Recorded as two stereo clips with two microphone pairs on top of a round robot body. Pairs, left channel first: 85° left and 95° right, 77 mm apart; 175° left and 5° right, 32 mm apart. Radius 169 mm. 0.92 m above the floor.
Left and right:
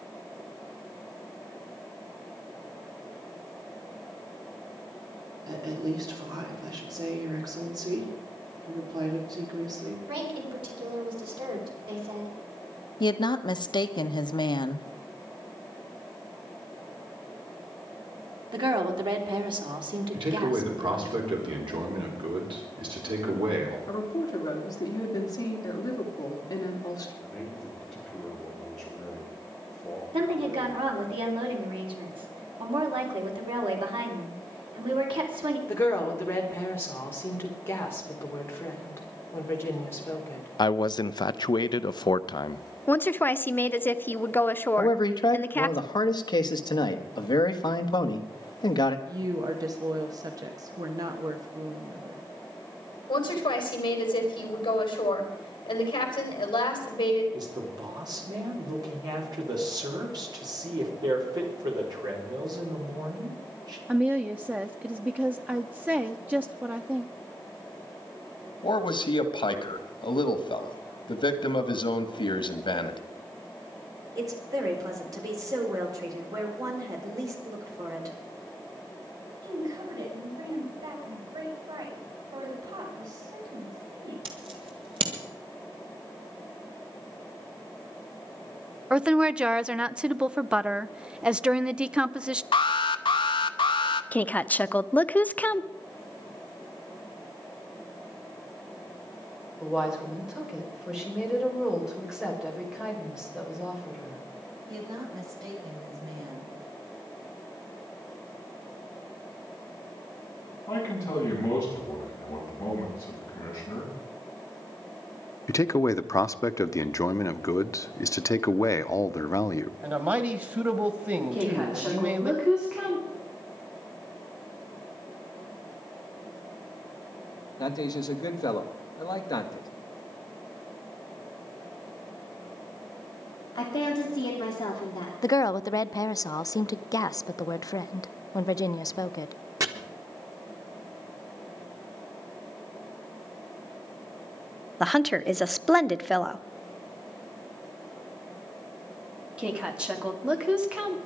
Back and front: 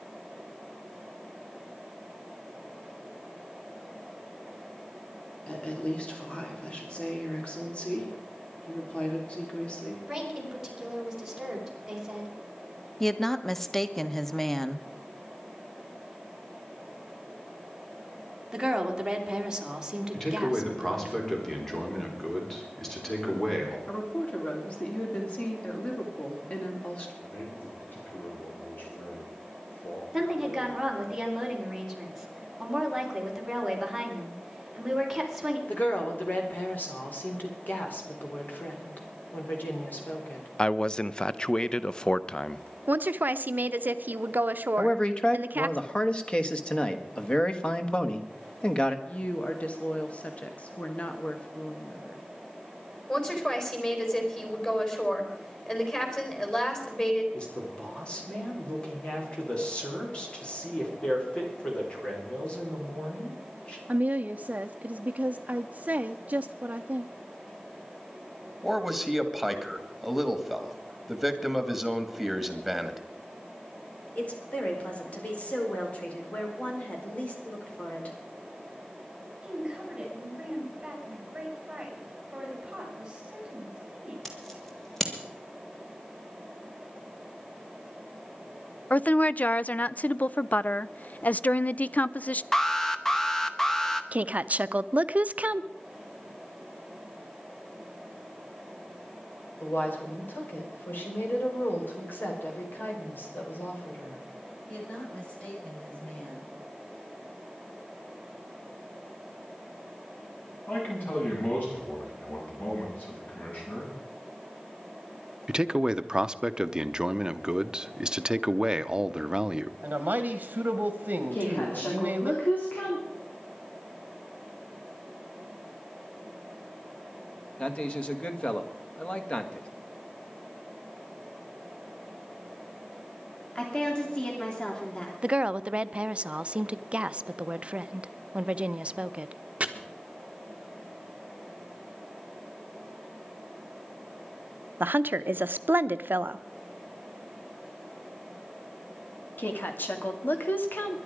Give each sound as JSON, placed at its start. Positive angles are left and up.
{"t": 5.5, "sound": "a woman speaking", "azimuth_deg": -130, "distance_m": 4.0}
{"t": 10.1, "sound": "a woman speaking", "azimuth_deg": -90, "distance_m": 6.0}
{"t": 13.0, "sound": "a woman speaking", "azimuth_deg": 95, "distance_m": 1.1}
{"t": 18.5, "sound": "a woman speaking", "azimuth_deg": -80, "distance_m": 3.0}
{"t": 20.1, "sound": "a man speaking", "azimuth_deg": -105, "distance_m": 4.0}
{"t": 23.9, "sound": "a woman speaking", "azimuth_deg": 125, "distance_m": 3.5}
{"t": 27.2, "sound": "a man speaking", "azimuth_deg": 165, "distance_m": 3.5}
{"t": 30.1, "sound": "a woman speaking", "azimuth_deg": -90, "distance_m": 4.0}
{"t": 35.7, "sound": "a woman speaking", "azimuth_deg": 145, "distance_m": 4.0}
{"t": 40.6, "sound": "a man speaking", "azimuth_deg": 110, "distance_m": 0.6}
{"t": 42.9, "sound": "a woman speaking", "azimuth_deg": 20, "distance_m": 0.7}
{"t": 44.8, "sound": "a man speaking", "azimuth_deg": 115, "distance_m": 1.4}
{"t": 49.0, "sound": "a woman speaking", "azimuth_deg": -140, "distance_m": 1.2}
{"t": 53.1, "sound": "a woman speaking", "azimuth_deg": 110, "distance_m": 4.5}
{"t": 57.3, "sound": "a man speaking", "azimuth_deg": -130, "distance_m": 4.0}
{"t": 63.9, "sound": "a woman speaking", "azimuth_deg": -30, "distance_m": 0.9}
{"t": 68.6, "sound": "a man speaking", "azimuth_deg": 85, "distance_m": 2.0}
{"t": 74.2, "sound": "a woman speaking", "azimuth_deg": -140, "distance_m": 5.0}
{"t": 79.4, "sound": "a woman speaking", "azimuth_deg": -75, "distance_m": 7.0}
{"t": 84.2, "sound": "scissors", "azimuth_deg": -100, "distance_m": 1.6}
{"t": 88.9, "sound": "a woman speaking", "azimuth_deg": -170, "distance_m": 0.7}
{"t": 92.5, "sound": "an alarm", "azimuth_deg": 100, "distance_m": 0.8}
{"t": 94.1, "sound": "a woman speaking", "azimuth_deg": 20, "distance_m": 0.7}
{"t": 99.6, "sound": "a woman speaking", "azimuth_deg": 180, "distance_m": 5.0}
{"t": 104.7, "sound": "a woman speaking", "azimuth_deg": -140, "distance_m": 8.5}
{"t": 110.7, "sound": "a man speaking", "azimuth_deg": 140, "distance_m": 8.0}
{"t": 115.5, "sound": "a man speaking", "azimuth_deg": 55, "distance_m": 0.9}
{"t": 119.8, "sound": "a man speaking", "azimuth_deg": -40, "distance_m": 1.6}
{"t": 121.3, "sound": "a woman speaking", "azimuth_deg": -175, "distance_m": 3.5}
{"t": 127.6, "sound": "a man speaking", "azimuth_deg": 120, "distance_m": 1.6}
{"t": 133.6, "sound": "a woman speaking", "azimuth_deg": 115, "distance_m": 3.0}
{"t": 135.2, "sound": "a woman speaking", "azimuth_deg": 45, "distance_m": 0.6}
{"t": 139.6, "sound": "chopping", "azimuth_deg": -50, "distance_m": 1.3}
{"t": 144.8, "sound": "a woman speaking", "azimuth_deg": -5, "distance_m": 0.7}
{"t": 149.4, "sound": "a woman speaking", "azimuth_deg": -175, "distance_m": 2.5}